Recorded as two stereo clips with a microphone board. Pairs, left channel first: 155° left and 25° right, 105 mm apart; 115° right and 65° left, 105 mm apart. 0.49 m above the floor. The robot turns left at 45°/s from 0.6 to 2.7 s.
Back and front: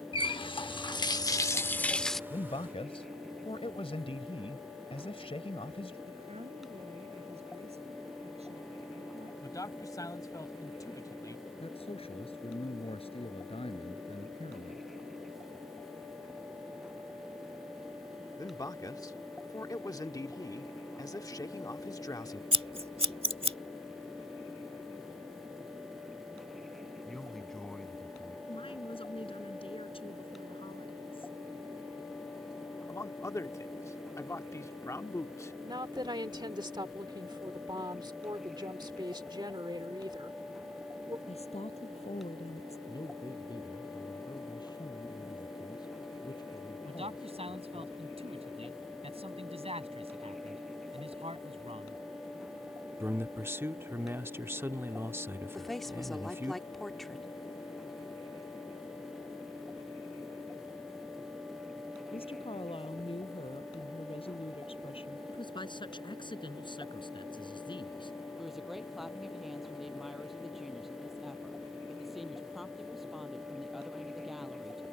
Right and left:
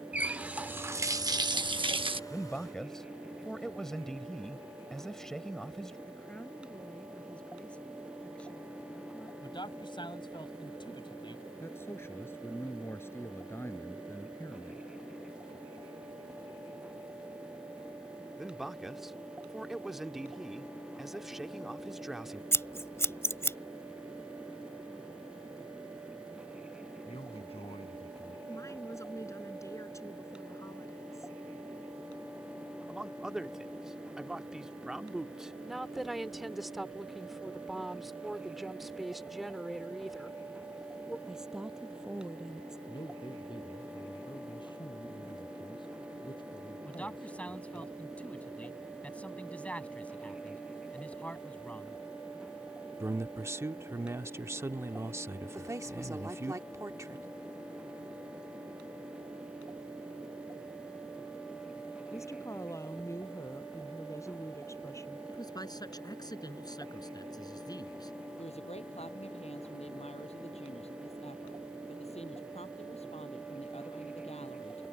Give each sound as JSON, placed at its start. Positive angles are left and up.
{"t": 0.1, "sound": "a running tap", "azimuth_deg": 140}
{"t": 2.3, "sound": "a man speaking", "azimuth_deg": 180}
{"t": 6.1, "sound": "a woman speaking", "azimuth_deg": -30}
{"t": 9.4, "sound": "a man speaking", "azimuth_deg": -150}
{"t": 11.6, "sound": "a man speaking", "azimuth_deg": 180}
{"t": 18.4, "sound": "a man speaking", "azimuth_deg": 155}
{"t": 22.5, "sound": "scissors", "azimuth_deg": -45}
{"t": 27.1, "sound": "a man speaking", "azimuth_deg": -115}
{"t": 28.5, "sound": "a woman speaking", "azimuth_deg": -170}
{"t": 32.9, "sound": "a man speaking", "azimuth_deg": 150}
{"t": 35.6, "sound": "a woman speaking", "azimuth_deg": -20}
{"t": 41.3, "sound": "a woman speaking", "azimuth_deg": 155}
{"t": 42.9, "sound": "a man speaking", "azimuth_deg": -155}
{"t": 46.8, "sound": "a man speaking", "azimuth_deg": -35}
{"t": 53.0, "sound": "a man speaking", "azimuth_deg": 25}
{"t": 55.5, "sound": "a woman speaking", "azimuth_deg": 70}
{"t": 62.1, "sound": "a woman speaking", "azimuth_deg": -175}
{"t": 65.3, "sound": "a man speaking", "azimuth_deg": -160}
{"t": 68.4, "sound": "a woman speaking", "azimuth_deg": -110}